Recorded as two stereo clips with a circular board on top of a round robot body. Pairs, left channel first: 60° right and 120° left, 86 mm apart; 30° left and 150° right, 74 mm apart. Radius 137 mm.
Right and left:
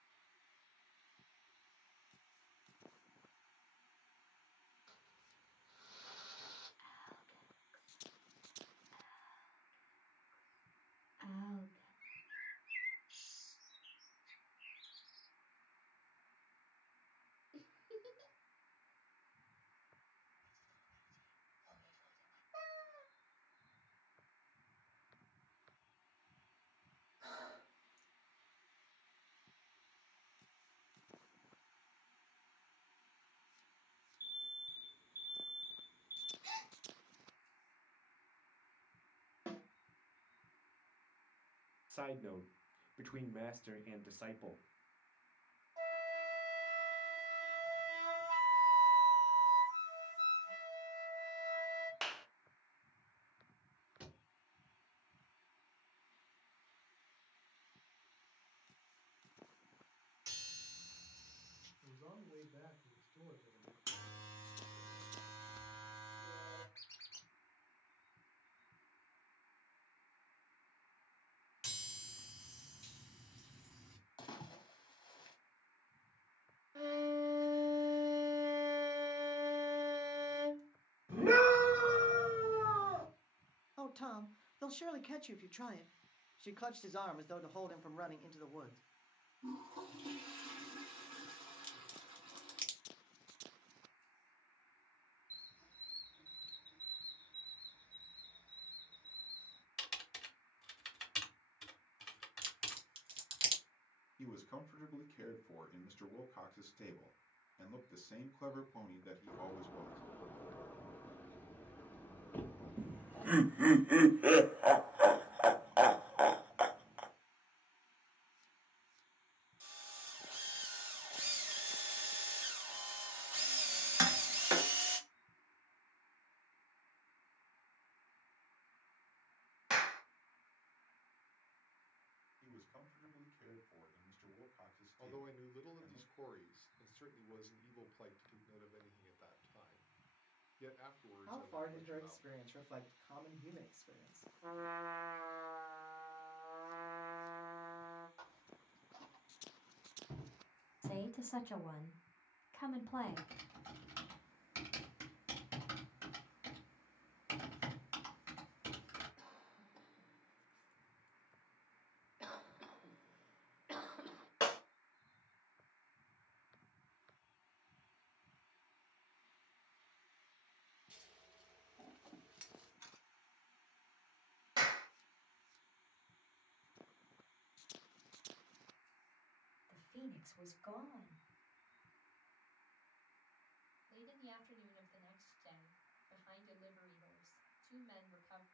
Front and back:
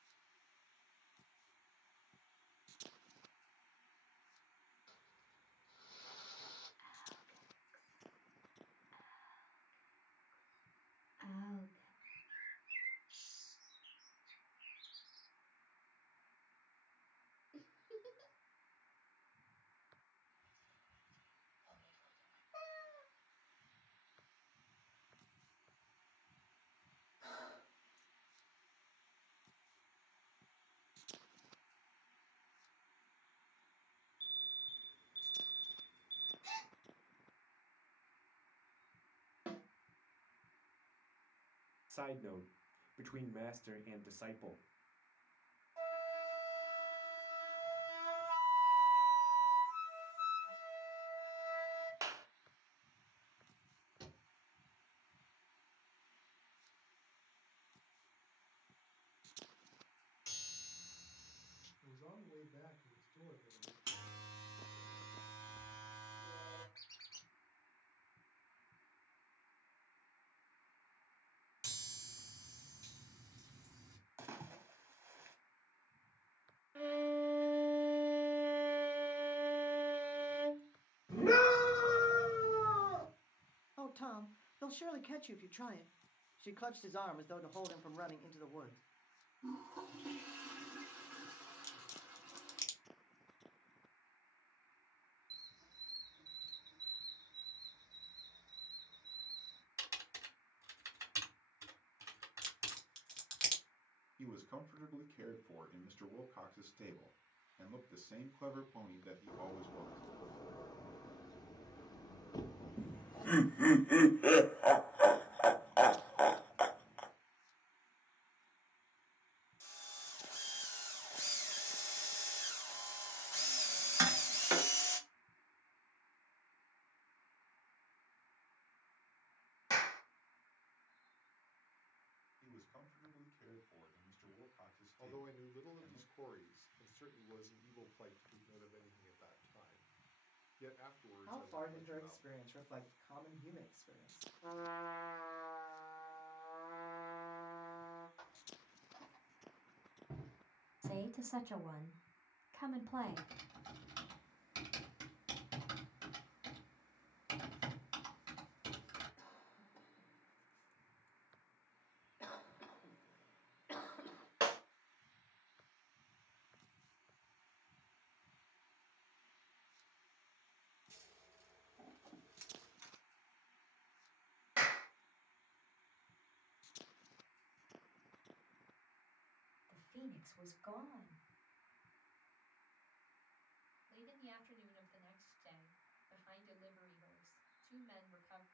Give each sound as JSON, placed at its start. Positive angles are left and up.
{"t": 4.9, "sound": "crumpling", "azimuth_deg": 40, "distance_m": 1.1}
{"t": 6.8, "sound": "whispering", "azimuth_deg": -5, "distance_m": 1.6}
{"t": 12.0, "sound": "a bird", "azimuth_deg": -150, "distance_m": 1.0}
{"t": 17.5, "sound": "a giggle", "azimuth_deg": 105, "distance_m": 0.7}
{"t": 20.4, "sound": "whispering", "azimuth_deg": 160, "distance_m": 1.3}
{"t": 22.5, "sound": "a cat meowing", "azimuth_deg": 75, "distance_m": 0.6}
{"t": 27.2, "sound": "breathing", "azimuth_deg": 75, "distance_m": 0.8}
{"t": 34.2, "sound": "an alarm", "azimuth_deg": 60, "distance_m": 1.1}
{"t": 36.4, "sound": "a gasp", "azimuth_deg": 160, "distance_m": 1.2}
{"t": 39.5, "sound": "a snare drum", "azimuth_deg": 160, "distance_m": 1.4}
{"t": 41.9, "sound": "a man speaking", "azimuth_deg": 180, "distance_m": 0.8}
{"t": 45.8, "sound": "a flute", "azimuth_deg": 160, "distance_m": 1.7}
{"t": 52.0, "sound": "a clap", "azimuth_deg": -145, "distance_m": 0.5}
{"t": 54.0, "sound": "a thud", "azimuth_deg": -165, "distance_m": 0.9}
{"t": 60.3, "sound": "a chime", "azimuth_deg": 75, "distance_m": 0.9}
{"t": 61.8, "sound": "a man speaking", "azimuth_deg": 55, "distance_m": 1.4}
{"t": 63.9, "sound": "a buzzer", "azimuth_deg": 175, "distance_m": 0.9}
{"t": 66.8, "sound": "a squeak", "azimuth_deg": -5, "distance_m": 1.3}
{"t": 71.6, "sound": "a chime", "azimuth_deg": -150, "distance_m": 1.6}
{"t": 74.2, "sound": "a splash", "azimuth_deg": -90, "distance_m": 0.6}
{"t": 76.8, "sound": "a violin", "azimuth_deg": 155, "distance_m": 0.6}
{"t": 81.1, "sound": "a scream", "azimuth_deg": 60, "distance_m": 1.6}
{"t": 83.8, "sound": "a man speaking", "azimuth_deg": 5, "distance_m": 0.6}
{"t": 89.4, "sound": "a toilet flushing", "azimuth_deg": 140, "distance_m": 0.9}
{"t": 91.6, "sound": "a crack", "azimuth_deg": 10, "distance_m": 1.4}
{"t": 95.3, "sound": "a squeak", "azimuth_deg": -130, "distance_m": 0.7}
{"t": 99.8, "sound": "typing on a keyboard", "azimuth_deg": -145, "distance_m": 1.7}
{"t": 102.4, "sound": "a crack", "azimuth_deg": 115, "distance_m": 0.8}
{"t": 104.2, "sound": "a man speaking", "azimuth_deg": -110, "distance_m": 1.2}
{"t": 109.3, "sound": "a door slam", "azimuth_deg": 5, "distance_m": 0.6}
{"t": 112.8, "sound": "laughter", "azimuth_deg": 70, "distance_m": 0.7}
{"t": 119.6, "sound": "a drill", "azimuth_deg": 65, "distance_m": 1.4}
{"t": 124.0, "sound": "tapping", "azimuth_deg": 170, "distance_m": 0.9}
{"t": 129.7, "sound": "a clap", "azimuth_deg": 45, "distance_m": 1.6}
{"t": 132.4, "sound": "a man speaking", "azimuth_deg": 65, "distance_m": 1.8}
{"t": 135.0, "sound": "a man speaking", "azimuth_deg": 5, "distance_m": 0.8}
{"t": 141.3, "sound": "a man speaking", "azimuth_deg": 60, "distance_m": 1.2}
{"t": 144.4, "sound": "a trumpet", "azimuth_deg": 65, "distance_m": 0.9}
{"t": 148.2, "sound": "footsteps", "azimuth_deg": 70, "distance_m": 1.3}
{"t": 150.8, "sound": "a woman speaking", "azimuth_deg": -110, "distance_m": 1.0}
{"t": 153.1, "sound": "typing on a keyboard", "azimuth_deg": -175, "distance_m": 0.7}
{"t": 159.2, "sound": "a cough", "azimuth_deg": 55, "distance_m": 0.9}
{"t": 164.4, "sound": "breaking glass", "azimuth_deg": -115, "distance_m": 0.6}
{"t": 170.9, "sound": "scissors", "azimuth_deg": -170, "distance_m": 1.0}
{"t": 172.8, "sound": "a camera shutter", "azimuth_deg": 165, "distance_m": 1.6}
{"t": 174.6, "sound": "a clap", "azimuth_deg": 145, "distance_m": 1.3}
{"t": 179.7, "sound": "a woman speaking", "azimuth_deg": 160, "distance_m": 1.8}
{"t": 183.9, "sound": "a woman speaking", "azimuth_deg": 160, "distance_m": 1.8}